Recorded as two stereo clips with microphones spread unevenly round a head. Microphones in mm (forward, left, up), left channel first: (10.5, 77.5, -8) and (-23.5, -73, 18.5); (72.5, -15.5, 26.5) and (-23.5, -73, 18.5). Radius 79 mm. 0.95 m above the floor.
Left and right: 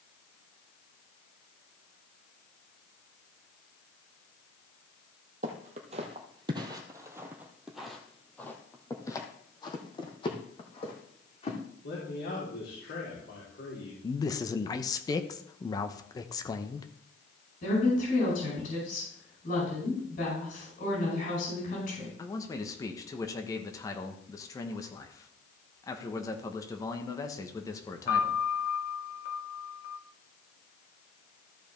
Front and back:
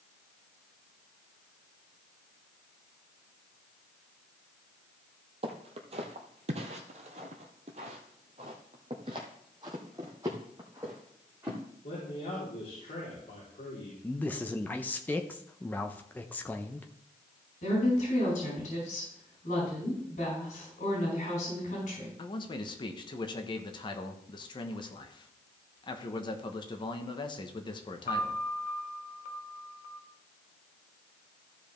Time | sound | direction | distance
5.4 | footsteps | 125° right | 1.7 m
11.8 | a man speaking | 60° left | 3.5 m
14.0 | a man speaking | 100° left | 0.7 m
17.6 | a woman speaking | 40° left | 5 m
22.2 | a man speaking | 40° left | 1.1 m
28.1 | a piano | 30° left | 1.2 m